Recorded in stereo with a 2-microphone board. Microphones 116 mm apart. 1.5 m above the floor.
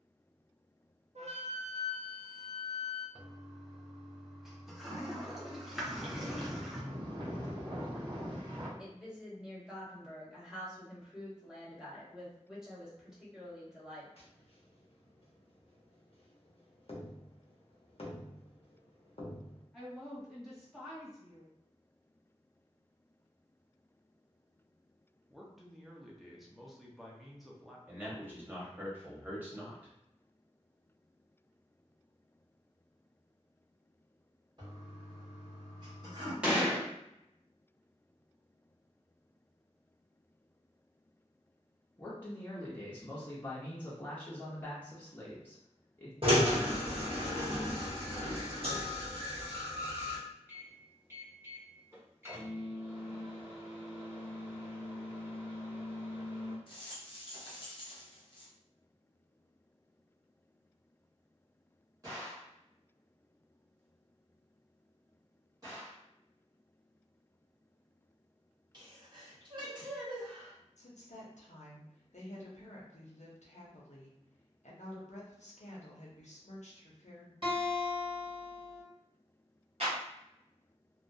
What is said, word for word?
It visited near Gothenburg, a house with improved land about it, with which I was particularly delighted. I loathe and despise you. Worked in the early days mostly by means of la- And that which is not hurtful hurts not. Worked in the early days mostly by means of lashes on the backs of slaves. It Since that time they had apparently lived happily, and not a breath of scandal had besmirched her fair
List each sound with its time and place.
1.1 s a flute: 70° right (ahead or behind), 0.5 m
3.1 s a toilet flushing: 5° right (ahead or behind), 0.5 m
5.8 s snoring: 40° right (ahead or behind), 0.8 m
8.8 s a woman speaking: 5° right (ahead or behind), 1.1 m
14.2 s tapping: 55° left (ahead or behind), 0.7 m
19.7 s a woman speaking: centre (ahead or behind), 1.2 m
25.3 s a man speaking: centre (ahead or behind), 0.6 m
27.9 s a man speaking: 15° right (ahead or behind), 1.0 m
34.6 s a toilet flushing: 35° right (ahead or behind), 1.1 m
36.4 s a gunshot: 10° right (ahead or behind), 0.9 m
42.0 s a man speaking: 15° left (ahead or behind), 0.7 m
46.2 s a drill: 50° right (ahead or behind), 1.2 m
50.5 s a microwave: 20° right (ahead or behind), 1.0 m
56.7 s a rattle: 45° left (ahead or behind), 0.8 m
62.0 s a gunshot: 30° right (ahead or behind), 1.4 m
68.7 s a sneeze: 40° right (ahead or behind), 1.0 m
70.8 s a woman speaking: 80° left, 0.7 m
77.4 s a guitar: 50° right (ahead or behind), 1.6 m
79.8 s a clap: 55° right (ahead or behind), 1.1 m